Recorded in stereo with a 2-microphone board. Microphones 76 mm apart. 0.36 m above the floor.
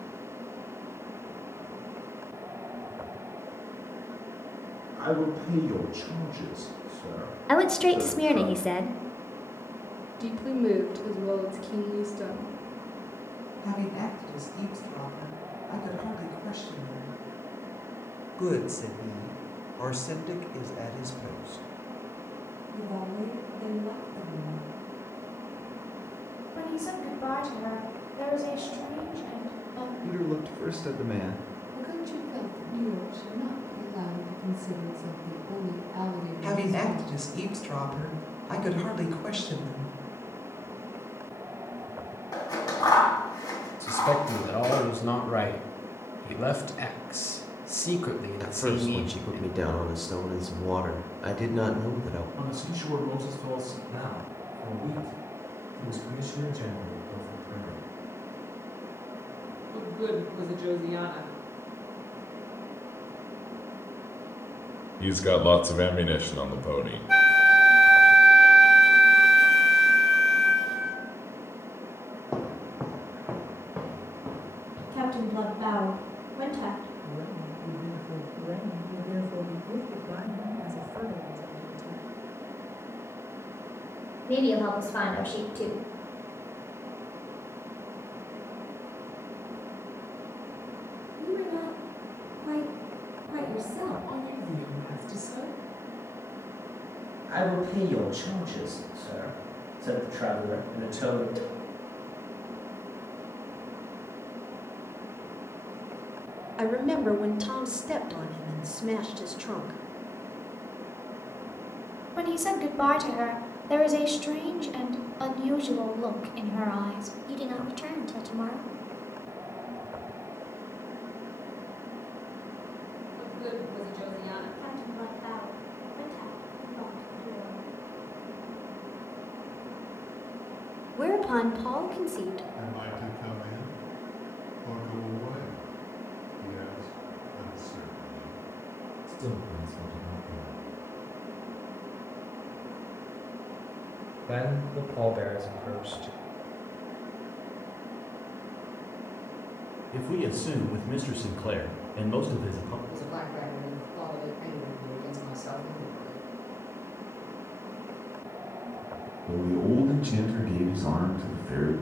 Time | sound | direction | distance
5.0 | a man speaking | 55° right (ahead or behind) | 3.5 m
7.5 | a woman speaking | 10° left (ahead or behind) | 0.8 m
10.2 | a woman speaking | 5° right (ahead or behind) | 1.0 m
13.6 | a woman speaking | 55° left (ahead or behind) | 3.5 m
18.4 | a woman speaking | 35° left (ahead or behind) | 1.2 m
22.7 | a woman speaking | 60° right (ahead or behind) | 2.5 m
26.6 | a woman speaking | 40° left (ahead or behind) | 1.9 m
30.0 | a man speaking | 15° right (ahead or behind) | 0.8 m
31.8 | a woman speaking | 50° right (ahead or behind) | 2 m
36.4 | a woman speaking | 5° left (ahead or behind) | 1.7 m
42.3 | scissors | 55° left (ahead or behind) | 3 m
43.8 | a man speaking | 35° left (ahead or behind) | 1.3 m
48.4 | a man speaking | 5° right (ahead or behind) | 0.9 m
52.4 | a man speaking | 60° right (ahead or behind) | 3 m
53.9 | a man speaking | 65° right (ahead or behind) | 4.5 m
59.7 | a woman speaking | 65° right (ahead or behind) | 3 m
65.0 | a man speaking | 30° left (ahead or behind) | 0.9 m
67.1 | a flute | centre (ahead or behind) | 1.1 m
72.3 | footsteps | 5° left (ahead or behind) | 1.0 m
74.9 | a woman speaking | 70° right (ahead or behind) | 4 m
77.0 | a woman speaking | 25° left (ahead or behind) | 1.5 m
78.4 | a woman speaking | 40° right (ahead or behind) | 1.3 m
84.3 | a woman speaking | 30° left (ahead or behind) | 1.6 m
91.2 | a woman speaking | 70° right (ahead or behind) | 4 m
94.1 | a woman speaking | 55° left (ahead or behind) | 4 m
97.3 | a man speaking | 45° right (ahead or behind) | 3 m
101.3 | a cowbell | 60° left (ahead or behind) | 3 m
106.6 | a woman speaking | 10° right (ahead or behind) | 1.1 m
112.2 | a woman speaking | centre (ahead or behind) | 1.6 m
117.3 | a woman speaking | 5° right (ahead or behind) | 1.2 m
123.2 | a woman speaking | 65° right (ahead or behind) | 3.5 m
124.6 | a woman speaking | 50° left (ahead or behind) | 4 m
131.0 | a woman speaking | 5° left (ahead or behind) | 1.1 m
132.6 | a man speaking | 55° left (ahead or behind) | 3 m
139.1 | a man speaking | 45° right (ahead or behind) | 1.4 m
144.3 | a man speaking | 10° right (ahead or behind) | 1.1 m
149.9 | a man speaking | 25° left (ahead or behind) | 1.4 m
152.9 | a man speaking | 55° left (ahead or behind) | 3 m
159.3 | a man speaking | 25° right (ahead or behind) | 2.0 m